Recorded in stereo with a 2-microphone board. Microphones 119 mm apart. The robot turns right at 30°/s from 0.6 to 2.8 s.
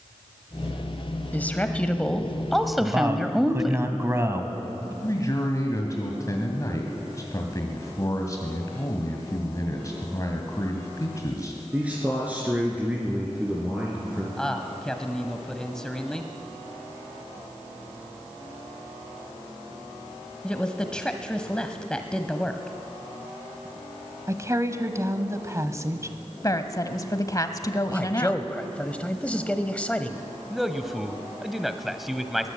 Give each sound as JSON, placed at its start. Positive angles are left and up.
{"t": 1.3, "sound": "a woman speaking", "side_deg": 15, "distance_m": 1.2}
{"t": 2.8, "sound": "a man speaking", "side_deg": -25, "distance_m": 1.7}
{"t": 5.0, "sound": "a man speaking", "side_deg": 30, "distance_m": 2.0}
{"t": 11.7, "sound": "a man speaking", "side_deg": -10, "distance_m": 3.0}
{"t": 14.4, "sound": "a man speaking", "side_deg": 5, "distance_m": 1.4}
{"t": 20.4, "sound": "a woman speaking", "side_deg": 10, "distance_m": 1.1}
{"t": 24.3, "sound": "a woman speaking", "side_deg": -25, "distance_m": 1.3}
{"t": 26.4, "sound": "a woman speaking", "side_deg": 30, "distance_m": 1.3}
{"t": 27.9, "sound": "a man speaking", "side_deg": 10, "distance_m": 1.1}
{"t": 30.5, "sound": "a man speaking", "side_deg": 0, "distance_m": 1.2}